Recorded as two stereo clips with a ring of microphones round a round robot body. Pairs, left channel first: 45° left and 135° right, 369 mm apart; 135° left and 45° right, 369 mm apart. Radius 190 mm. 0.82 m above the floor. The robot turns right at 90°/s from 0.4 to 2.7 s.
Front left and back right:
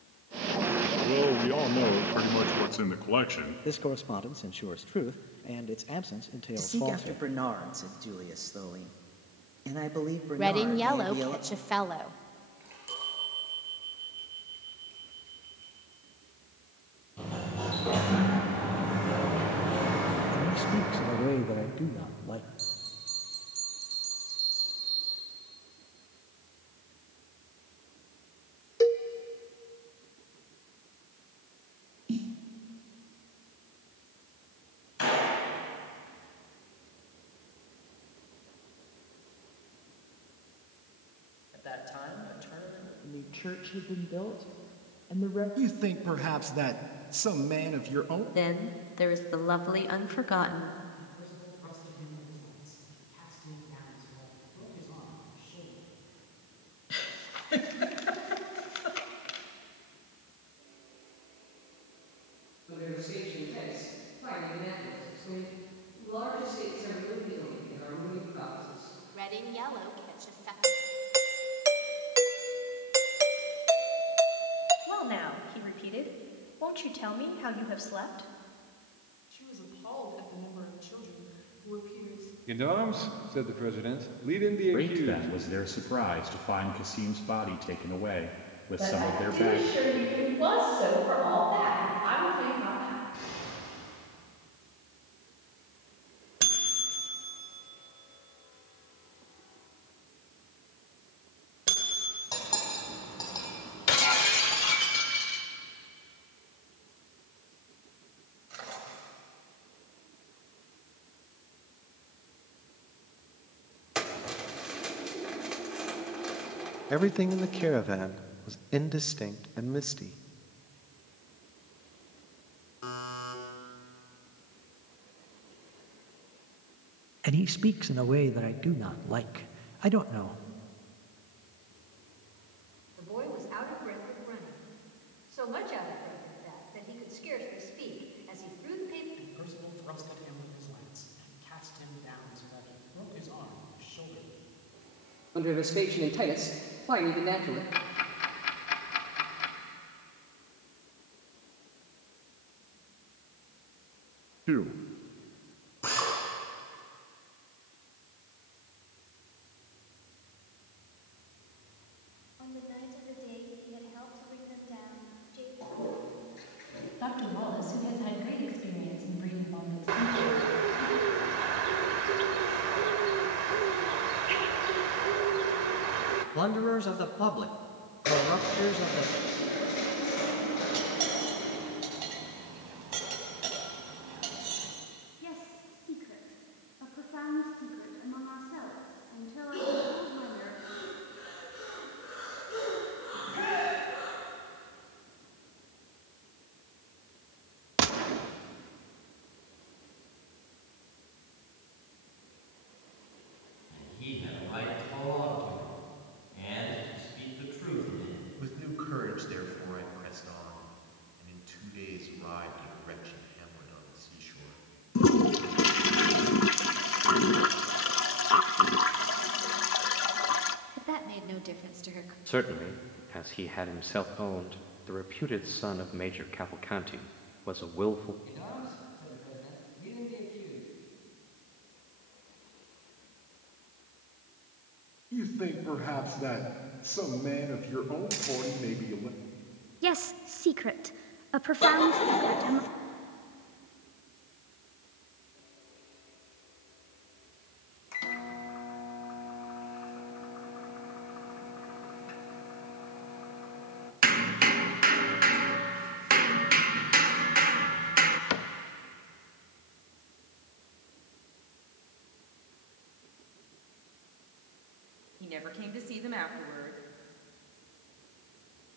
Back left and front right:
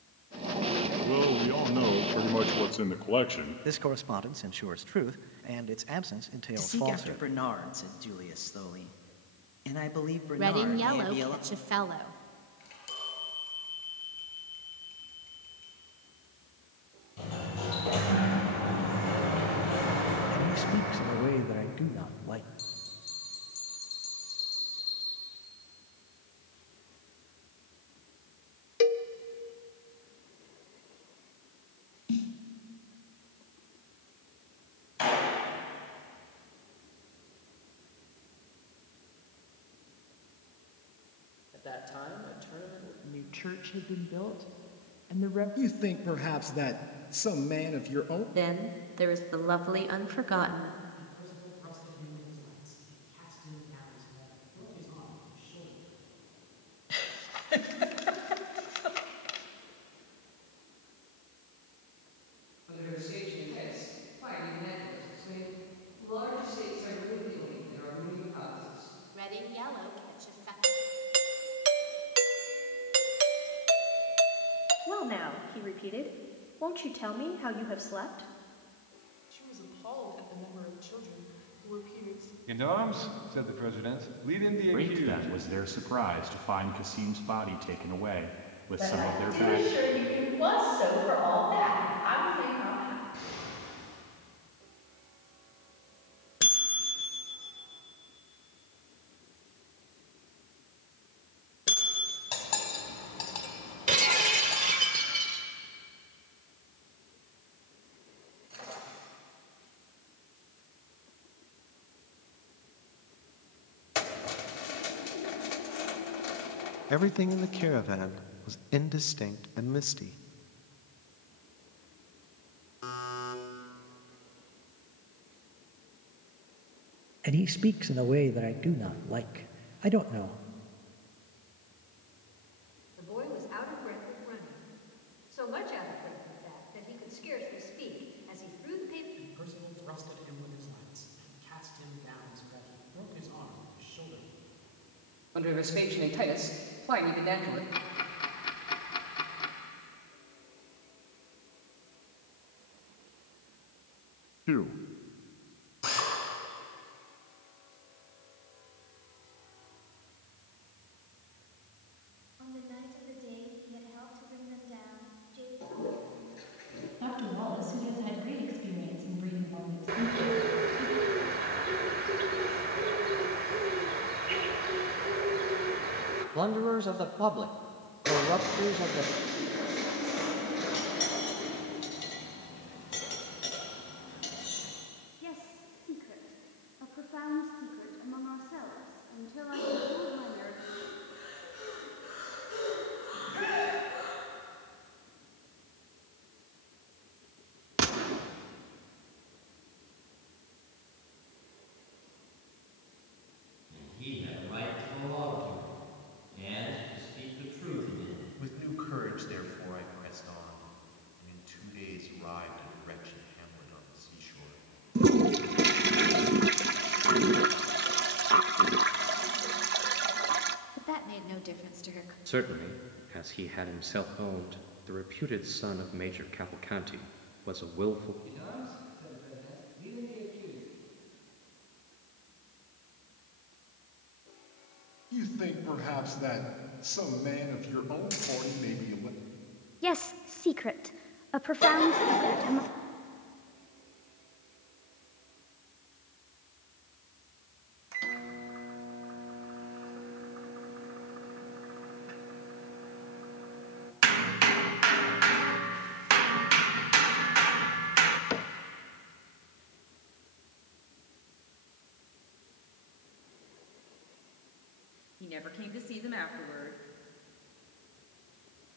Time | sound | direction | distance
1.0 | a man speaking | 85° right | 0.8 m
3.6 | a man speaking | 30° right | 0.6 m
6.6 | a man speaking | 145° left | 1.2 m
10.4 | a woman speaking | 45° right | 0.7 m
12.6 | a chime | 140° left | 5.5 m
17.2 | a sliding door | 130° left | 6 m
20.3 | a man speaking | 120° left | 1.1 m
22.6 | a bell | 175° left | 4.5 m
28.8 | a cowbell | 125° left | 1.2 m
32.1 | a snare drum | 155° left | 1.5 m
35.0 | a gunshot | 100° left | 7.5 m
41.5 | a man speaking | 60° left | 3.5 m
43.0 | a woman speaking | 120° left | 1.3 m
45.6 | a man speaking | 165° right | 1.2 m
48.4 | a woman speaking | straight ahead | 1.2 m
51.0 | a man speaking | 80° left | 9.5 m
56.9 | a giggle | 100° left | 1.4 m
62.7 | a man speaking | 110° left | 9.5 m
69.1 | a woman speaking | 95° right | 3 m
70.6 | a doorbell | 60° right | 0.9 m
74.9 | a woman speaking | 50° left | 2 m
79.3 | a woman speaking | 95° left | 3.5 m
82.5 | a man speaking | 70° right | 1.7 m
84.7 | a man speaking | 15° right | 1.1 m
88.8 | a woman speaking | 150° left | 5.5 m
93.1 | an explosion | 70° left | 9.5 m
96.4 | a bell | 165° right | 3 m
102.3 | cutlery clinking | 125° left | 3.5 m
103.9 | breaking glass | 25° left | 1.3 m
108.5 | a drawer | 120° right | 6.5 m
114.0 | keys jangling | 135° left | 1.8 m
116.9 | a man speaking | 135° left | 0.6 m
122.8 | a buzzer | 90° left | 3 m
127.2 | a man speaking | 105° right | 0.6 m
133.0 | a woman speaking | 175° right | 4 m
139.2 | a man speaking | 10° left | 4 m
145.3 | a man speaking | 60° right | 1.7 m
147.7 | ticking | 55° left | 1.4 m
154.5 | a man speaking | 170° left | 0.9 m
155.8 | a drill | 130° left | 6.5 m
162.4 | a woman speaking | 15° left | 4.5 m
165.6 | a toilet flushing | 80° left | 3.5 m
167.0 | a woman speaking | 30° left | 6.5 m
169.9 | a bird | 110° right | 1.3 m
176.3 | a man speaking | 25° left | 1.2 m
178.1 | keys jangling | 45° left | 8.5 m
180.7 | cutlery clinking | 165° right | 4.5 m
185.2 | a woman speaking | 90° left | 2.5 m
189.5 | breathing | 100° left | 7 m
193.1 | a shout | 85° left | 5.5 m
197.8 | a gunshot | 100° right | 1.1 m
203.7 | a man speaking | 25° left | 10 m
208.4 | a man speaking | 175° left | 4.5 m
214.9 | a toilet flushing | 5° left | 0.5 m
220.8 | a woman speaking | straight behind | 1.6 m
222.3 | a man speaking | 35° right | 1.1 m
228.2 | a man speaking | 15° left | 6 m
235.1 | a man speaking | 130° left | 2.5 m
238.1 | a camera shutter | 165° right | 6.5 m
239.8 | a woman speaking | 140° right | 0.6 m
241.6 | laughter | 95° left | 0.9 m
247.9 | a microwave | 5° left | 1.2 m
254.0 | hammering | 65° right | 0.7 m
258.3 | a cupboard door | 55° left | 0.5 m
265.2 | a woman speaking | 170° right | 1.7 m